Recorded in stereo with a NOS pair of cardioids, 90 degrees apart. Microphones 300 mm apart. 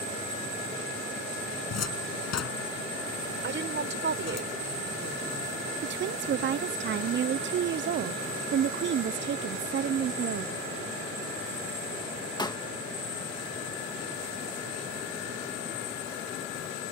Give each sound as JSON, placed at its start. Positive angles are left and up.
{"t": 1.7, "sound": "a cupboard door", "azimuth_deg": 60}
{"t": 3.4, "sound": "a woman speaking", "azimuth_deg": -40}
{"t": 5.8, "sound": "a woman speaking", "azimuth_deg": -40}
{"t": 12.4, "sound": "a pop", "azimuth_deg": 15}